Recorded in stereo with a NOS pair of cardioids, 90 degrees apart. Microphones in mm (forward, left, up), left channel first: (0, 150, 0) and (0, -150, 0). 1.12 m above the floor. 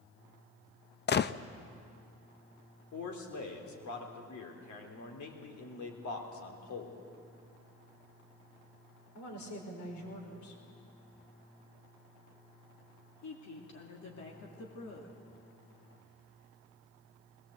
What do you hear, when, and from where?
1.1 s a gunshot: 35° left, 0.6 m
2.9 s a man speaking: 70° left, 3.5 m
9.2 s a woman speaking: 65° left, 4.5 m
13.2 s a woman speaking: 65° left, 2.5 m